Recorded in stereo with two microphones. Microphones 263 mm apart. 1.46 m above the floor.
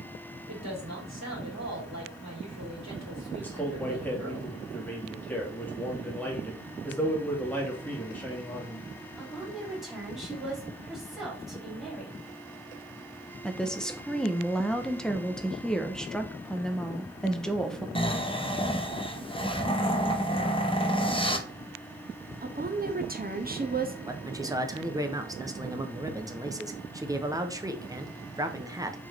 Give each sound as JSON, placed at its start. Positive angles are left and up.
{"t": 0.5, "sound": "a woman speaking", "side_deg": -85, "distance_m": 3.5}
{"t": 3.4, "sound": "a man speaking", "side_deg": 5, "distance_m": 2.5}
{"t": 9.2, "sound": "a woman speaking", "side_deg": 0, "distance_m": 3.5}
{"t": 13.4, "sound": "a woman speaking", "side_deg": 0, "distance_m": 0.9}
{"t": 17.9, "sound": "snoring", "side_deg": 20, "distance_m": 0.7}
{"t": 22.4, "sound": "a woman speaking", "side_deg": -35, "distance_m": 0.8}
{"t": 24.1, "sound": "a man speaking", "side_deg": -15, "distance_m": 0.8}